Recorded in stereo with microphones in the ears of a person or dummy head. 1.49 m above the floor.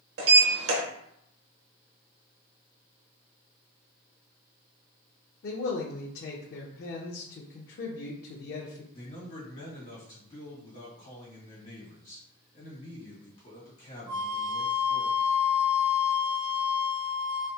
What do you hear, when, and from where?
0.2 s a sliding door: 55° right (ahead or behind), 1.0 m
5.4 s a man speaking: 50° left (ahead or behind), 0.6 m
8.9 s a man speaking: 35° left (ahead or behind), 2.0 m
14.1 s a flute: 15° right (ahead or behind), 0.7 m